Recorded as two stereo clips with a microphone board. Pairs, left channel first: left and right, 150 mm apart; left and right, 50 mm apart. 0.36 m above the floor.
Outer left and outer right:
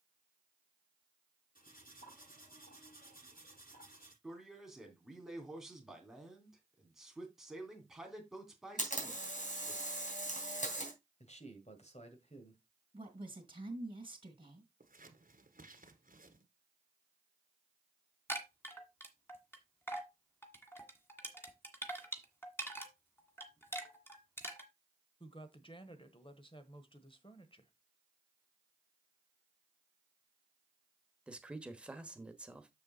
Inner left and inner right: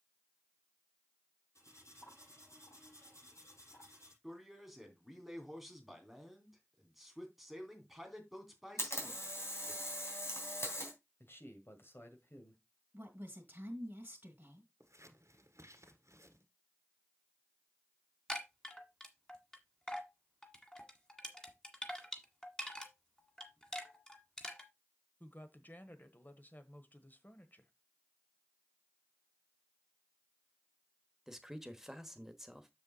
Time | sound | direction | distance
1.6 | cutlery clinking | 85° left | 6 m
4.2 | a man speaking | 5° right (ahead or behind) | 2.5 m
8.8 | a camera shutter | 60° left (ahead or behind) | 3 m
11.2 | a man speaking | 50° left (ahead or behind) | 1.8 m
12.9 | a woman speaking | 35° right (ahead or behind) | 2.5 m
14.8 | scissors | 80° right | 1.6 m
18.3 | a chime | 15° left (ahead or behind) | 1.6 m
25.2 | a woman speaking | 40° left (ahead or behind) | 1.3 m
31.3 | a man speaking | 5° right (ahead or behind) | 1.2 m